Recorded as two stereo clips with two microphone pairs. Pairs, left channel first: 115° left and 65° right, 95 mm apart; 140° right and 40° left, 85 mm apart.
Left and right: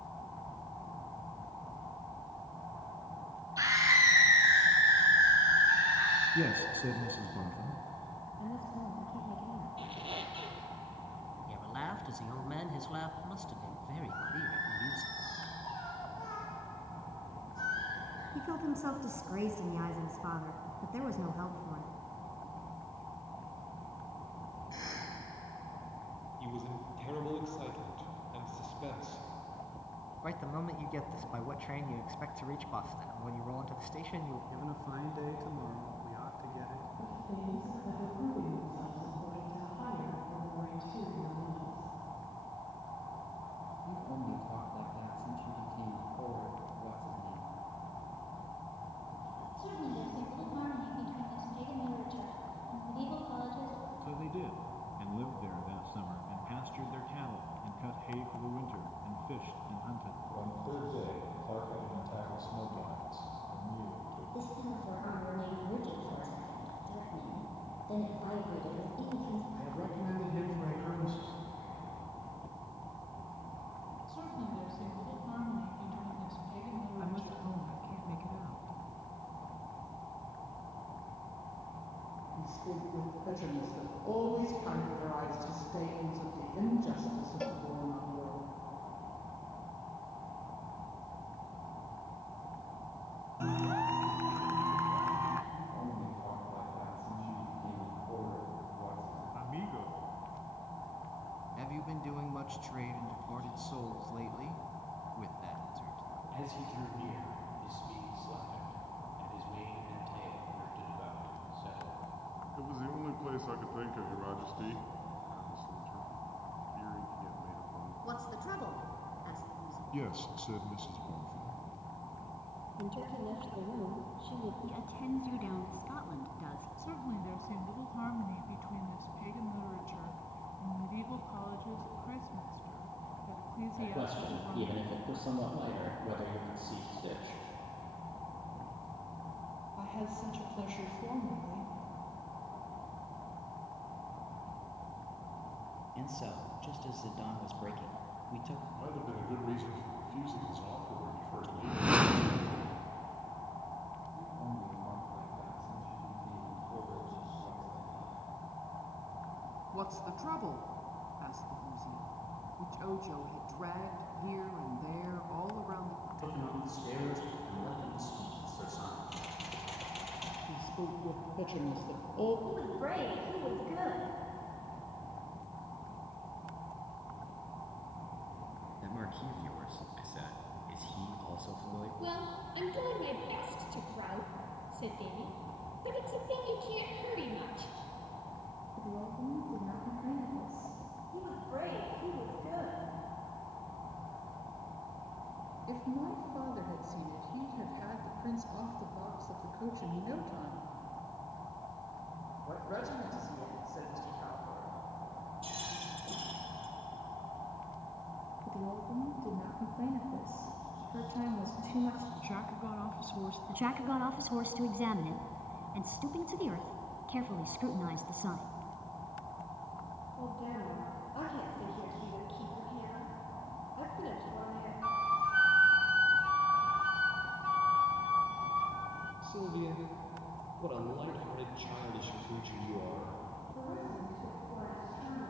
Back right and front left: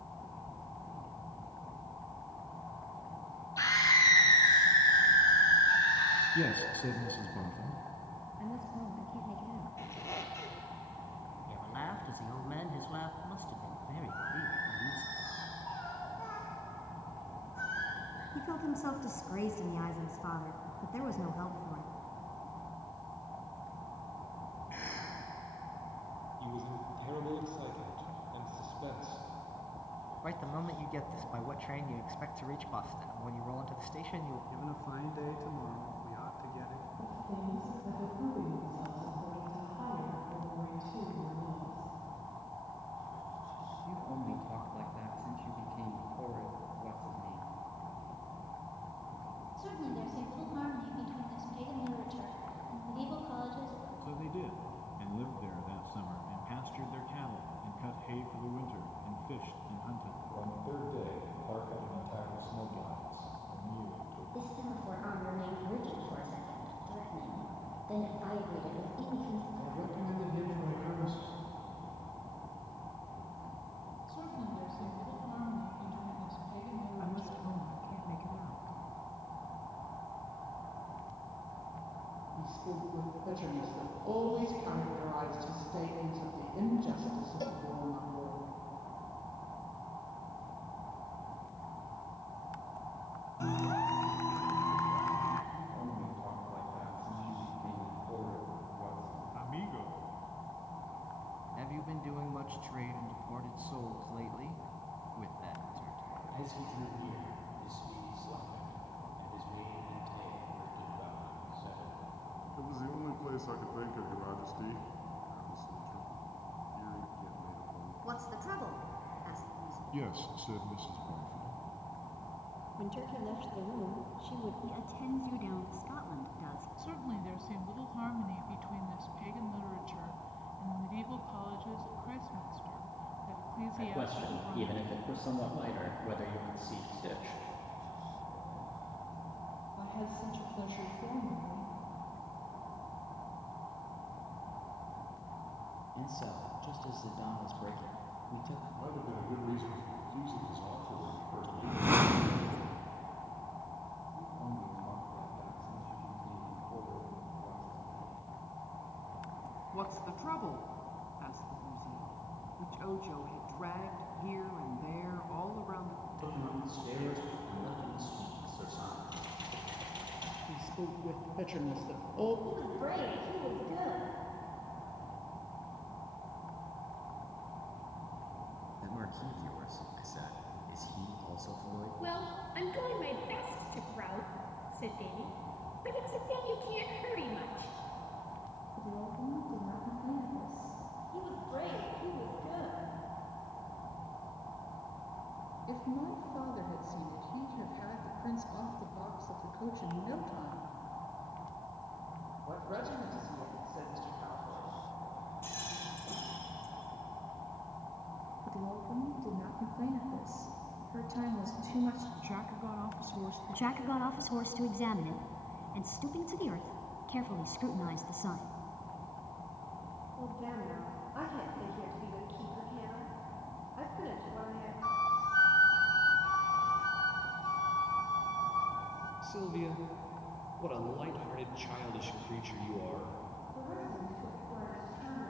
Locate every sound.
3.6 s a scream: 105° right, 2 m; by 6.2 s 130° right, 5.5 m
6.3 s a man speaking: 100° right, 1.4 m
8.4 s a woman speaking: 120° left, 3 m
9.8 s a squeak: 85° right, 2 m
11.5 s a man speaking: 170° right, 1.3 m
14.1 s singing: 160° left, 5.5 m
18.4 s a woman speaking: 105° right, 1.4 m
24.7 s a cough: 160° left, 5 m
26.4 s a man speaking: 30° left, 4 m
30.2 s a man speaking: 170° left, 1.0 m
34.5 s a man speaking: 105° right, 2 m
37.0 s a woman speaking: 85° left, 7.5 m
43.9 s a man speaking: 115° left, 3.5 m
49.6 s a woman speaking: 130° left, 6 m
54.0 s a man speaking: 105° right, 1.1 m
60.3 s a man speaking: 160° left, 5.5 m
64.3 s a woman speaking: 115° left, 7 m
69.5 s a man speaking: 35° left, 8.5 m
74.1 s a woman speaking: 160° right, 6.5 m
77.0 s a woman speaking: 115° right, 1.7 m
82.4 s a woman speaking: 55° left, 6.5 m
87.4 s a cowbell: 170° right, 1.4 m
93.4 s a clap: 110° right, 1.2 m
95.5 s a man speaking: 115° left, 8 m
99.3 s a man speaking: 95° right, 1.4 m
101.6 s a man speaking: 30° left, 1.1 m
106.3 s a man speaking: 10° left, 6.5 m
112.6 s a man speaking: 135° right, 1.9 m
118.0 s a woman speaking: 80° left, 2.5 m
119.9 s a man speaking: 50° left, 1.0 m
122.8 s a woman speaking: 45° right, 4 m
124.6 s a woman speaking: 175° left, 1.3 m
126.8 s a woman speaking: 100° left, 1.1 m
133.8 s a man speaking: 75° right, 3.5 m
139.8 s a woman speaking: 150° right, 5.5 m
145.9 s a man speaking: 160° right, 3.5 m
148.8 s a man speaking: 20° left, 6 m
151.6 s a whoosh: straight ahead, 0.8 m
154.1 s a man speaking: 150° right, 8 m
159.7 s a woman speaking: 90° right, 1.2 m
166.1 s a man speaking: 60° left, 7.5 m
169.1 s typing on a keyboard: 20° left, 4 m
170.5 s a woman speaking: 120° left, 3 m
172.4 s a woman speaking: 10° left, 8.5 m
178.8 s a man speaking: 5° left, 2.0 m
182.0 s a woman speaking: 70° right, 4 m
188.8 s a woman speaking: 130° right, 3 m
191.1 s a woman speaking: 125° right, 6.5 m
195.7 s a woman speaking: 110° right, 3 m
202.5 s a woman speaking: 60° left, 6.5 m
205.4 s a rattle: 80° right, 4.5 m
208.5 s a woman speaking: 5° right, 3 m
212.2 s a woman speaking: 55° left, 1.3 m
213.5 s a woman speaking: 110° right, 1.1 m
220.2 s a woman speaking: 110° left, 5.5 m
224.8 s a flute: 135° right, 2 m
229.2 s a man speaking: 50° right, 4 m
233.6 s a woman speaking: 120° left, 9 m